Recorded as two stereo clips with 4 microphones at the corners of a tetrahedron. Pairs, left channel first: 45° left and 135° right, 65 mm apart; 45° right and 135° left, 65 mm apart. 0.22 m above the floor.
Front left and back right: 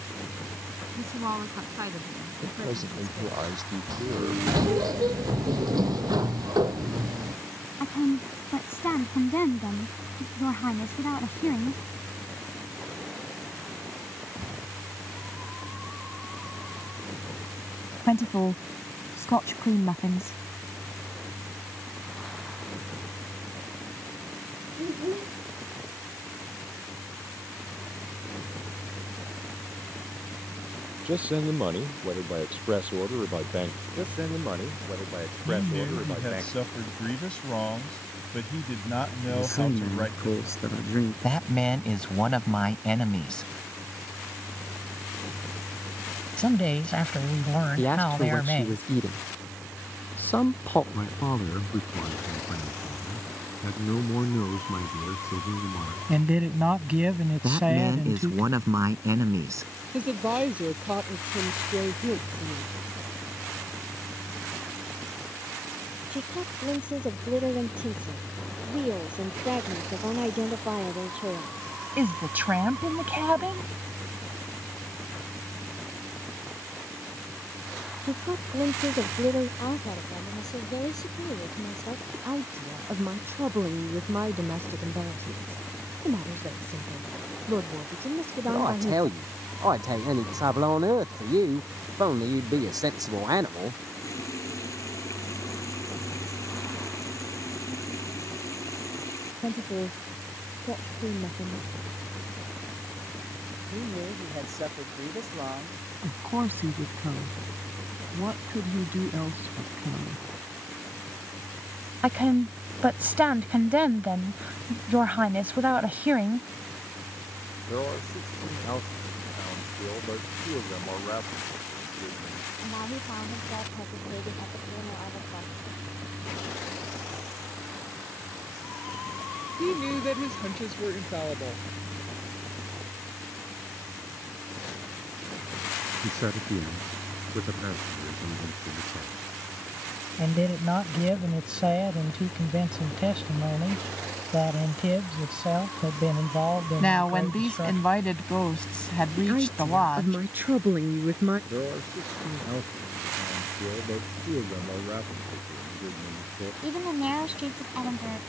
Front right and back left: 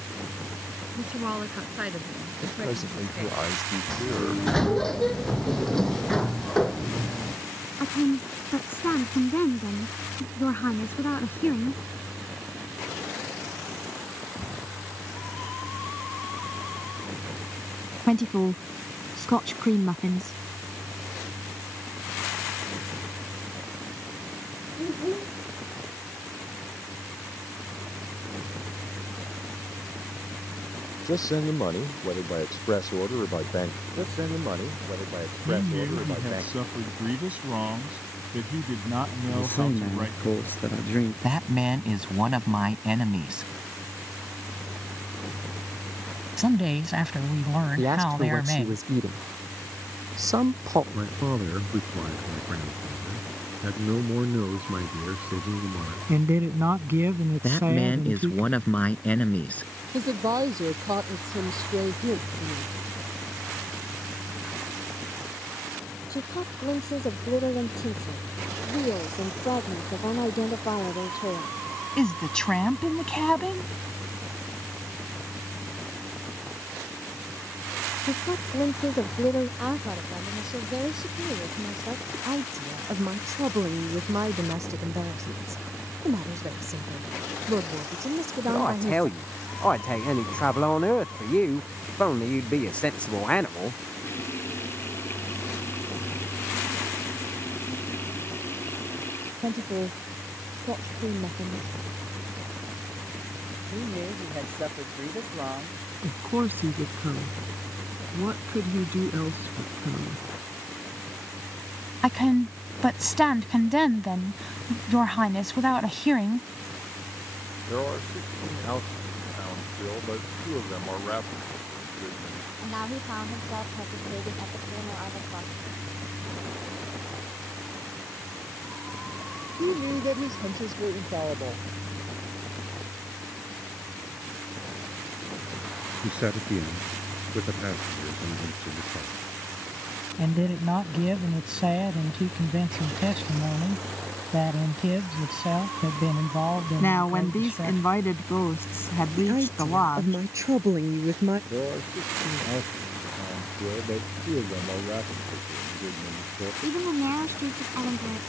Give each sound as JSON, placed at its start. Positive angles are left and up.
{"t": 1.0, "sound": "a woman speaking", "azimuth_deg": -155}
{"t": 2.4, "sound": "a man speaking", "azimuth_deg": -140}
{"t": 3.9, "sound": "a sliding door", "azimuth_deg": -130}
{"t": 7.8, "sound": "a woman speaking", "azimuth_deg": 5}
{"t": 14.4, "sound": "an explosion", "azimuth_deg": -150}
{"t": 18.1, "sound": "a woman speaking", "azimuth_deg": 35}
{"t": 24.8, "sound": "a child speaking", "azimuth_deg": -135}
{"t": 31.1, "sound": "a man speaking", "azimuth_deg": -65}
{"t": 33.9, "sound": "a man speaking", "azimuth_deg": 155}
{"t": 35.5, "sound": "a man speaking", "azimuth_deg": 100}
{"t": 39.3, "sound": "a man speaking", "azimuth_deg": 10}
{"t": 41.2, "sound": "a man speaking", "azimuth_deg": 90}
{"t": 46.4, "sound": "a man speaking", "azimuth_deg": 65}
{"t": 47.8, "sound": "a man speaking", "azimuth_deg": 105}
{"t": 50.9, "sound": "a man speaking", "azimuth_deg": 75}
{"t": 56.1, "sound": "a man speaking", "azimuth_deg": 160}
{"t": 57.4, "sound": "a man speaking", "azimuth_deg": -110}
{"t": 59.9, "sound": "a woman speaking", "azimuth_deg": 155}
{"t": 66.1, "sound": "a woman speaking", "azimuth_deg": -65}
{"t": 72.0, "sound": "a woman speaking", "azimuth_deg": -110}
{"t": 78.0, "sound": "a woman speaking", "azimuth_deg": -90}
{"t": 79.6, "sound": "a woman speaking", "azimuth_deg": 55}
{"t": 82.1, "sound": "a woman speaking", "azimuth_deg": 175}
{"t": 88.5, "sound": "a man speaking", "azimuth_deg": -115}
{"t": 93.9, "sound": "a running tap", "azimuth_deg": 5}
{"t": 99.4, "sound": "a woman speaking", "azimuth_deg": 100}
{"t": 103.7, "sound": "a man speaking", "azimuth_deg": -165}
{"t": 106.0, "sound": "a woman speaking", "azimuth_deg": 180}
{"t": 112.0, "sound": "a woman speaking", "azimuth_deg": -140}
{"t": 117.7, "sound": "a man speaking", "azimuth_deg": 30}
{"t": 122.6, "sound": "a woman speaking", "azimuth_deg": 50}
{"t": 129.6, "sound": "a woman speaking", "azimuth_deg": 125}
{"t": 136.0, "sound": "a man speaking", "azimuth_deg": -160}
{"t": 140.2, "sound": "a man speaking", "azimuth_deg": 180}
{"t": 146.8, "sound": "a woman speaking", "azimuth_deg": -20}
{"t": 149.2, "sound": "a woman speaking", "azimuth_deg": 165}
{"t": 151.5, "sound": "a man speaking", "azimuth_deg": -165}
{"t": 156.6, "sound": "a woman speaking", "azimuth_deg": 160}